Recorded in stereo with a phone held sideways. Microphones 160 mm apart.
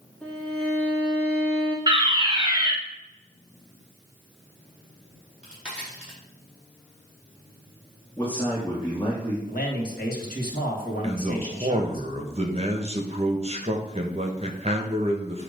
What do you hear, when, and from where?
0.2 s a violin: 5° left (ahead or behind), 2.5 m
1.9 s a fire alarm: 25° right (ahead or behind), 0.8 m
5.1 s a crack: 5° right (ahead or behind), 3.5 m
8.2 s a man speaking: 10° left (ahead or behind), 2.5 m
9.5 s a man speaking: 70° left (ahead or behind), 1.9 m
11.0 s a man speaking: 40° right (ahead or behind), 1.2 m